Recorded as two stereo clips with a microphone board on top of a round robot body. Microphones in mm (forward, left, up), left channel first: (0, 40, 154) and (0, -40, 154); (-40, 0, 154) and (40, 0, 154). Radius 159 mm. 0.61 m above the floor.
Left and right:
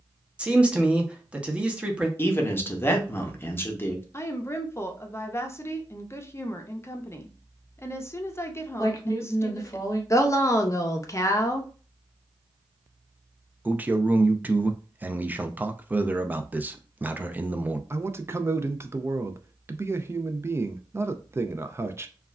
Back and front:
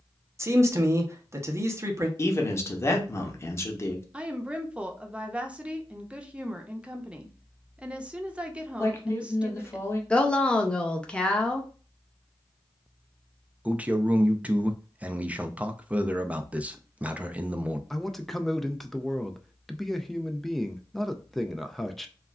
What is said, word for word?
Seems to me that to these three principles. Even as to that, mum, answered the I am brimful of vivacity and good humor in company, and as soon as I get home like Newton and the Folly. Go long, old cow. Go to your room, you two, and we shall talk further about this matter in the morning. I want to come out into the world, to be a human being, not a thing in a hutch.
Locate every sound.
0.4 s a man speaking: 25° right, 0.9 m
2.2 s a man speaking: 140° left, 0.9 m
4.1 s a woman speaking: 65° left, 0.7 m
8.8 s a woman speaking: 130° left, 1.2 m
10.1 s a woman speaking: 110° left, 0.7 m
13.7 s a man speaking: 50° right, 0.6 m
17.9 s a man speaking: 95° right, 0.6 m